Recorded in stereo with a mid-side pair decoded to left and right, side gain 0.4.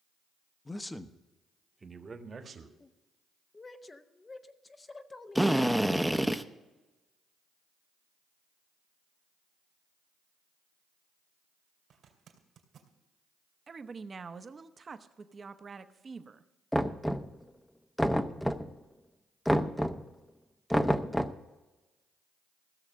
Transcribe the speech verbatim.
Listen. Can you read an excerpt? Richard, Richard, you should have told me. Everybody now is a little touched with the operatic fever.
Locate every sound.
0.7 s a man speaking: 25° left, 0.9 m; by 2.7 s 45° right, 1.8 m
2.8 s a woman speaking: 30° left, 0.7 m
5.3 s a drill: 5° right, 0.8 m
11.9 s a zipper: 65° right, 2.5 m
13.7 s a woman speaking: 40° right, 0.9 m
16.7 s knocking: 5° left, 0.7 m